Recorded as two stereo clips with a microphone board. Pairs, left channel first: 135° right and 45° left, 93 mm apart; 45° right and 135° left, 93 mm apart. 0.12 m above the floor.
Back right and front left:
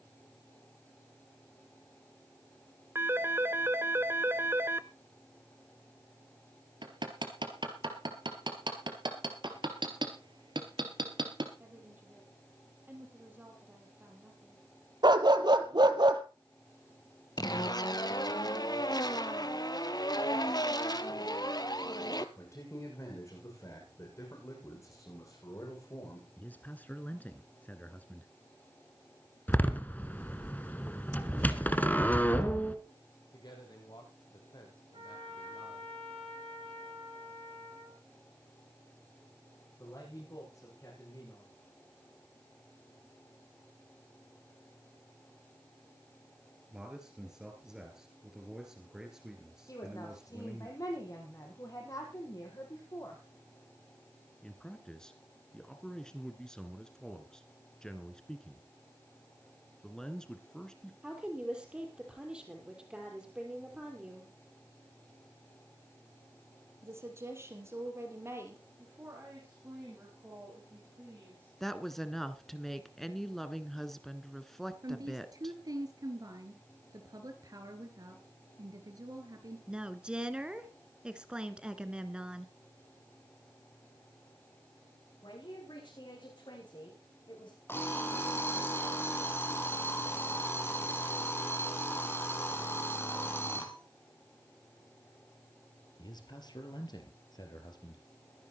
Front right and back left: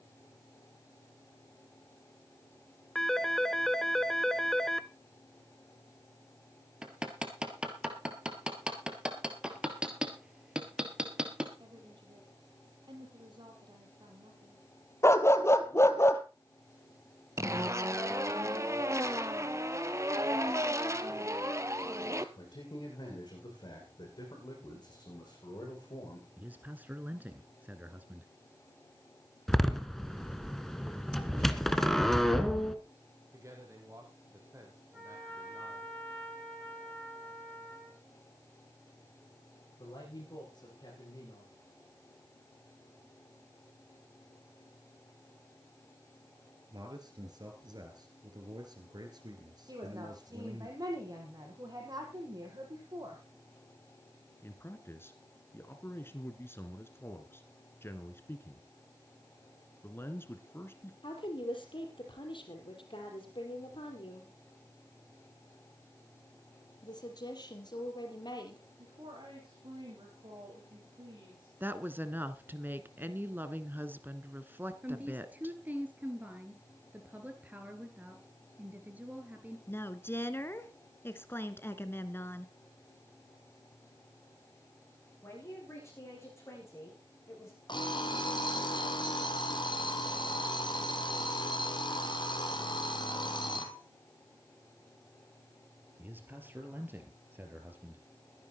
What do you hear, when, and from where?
3.0 s a phone ringing: 35° left, 0.7 m
6.8 s hammering: 55° left, 2.0 m
11.6 s a woman speaking: 110° left, 4 m
15.0 s a dog barking: 15° left, 1.0 m
17.4 s a zipper: 170° right, 0.9 m
22.4 s a man speaking: 80° right, 8 m
26.4 s a man speaking: straight behind, 1.1 m
29.5 s a door slam: 125° right, 1.2 m
33.3 s a man speaking: 170° right, 5 m
34.9 s a trumpet: 60° left, 9.5 m
39.8 s a man speaking: 80° right, 6.5 m
46.7 s a man speaking: 125° left, 2 m
49.7 s a woman speaking: straight behind, 5.5 m
54.4 s a man speaking: 60° right, 1.6 m
61.0 s a woman speaking: 35° right, 4.5 m
66.8 s a woman speaking: 15° right, 4 m
68.8 s a woman speaking: 110° left, 6 m
71.6 s a woman speaking: 145° left, 1.1 m
74.8 s a woman speaking: 70° left, 1.9 m
79.7 s a woman speaking: 25° right, 1.1 m
85.2 s a man speaking: 105° right, 7 m
87.7 s an alarm clock: 70° right, 2.5 m
96.0 s a man speaking: 160° right, 2.5 m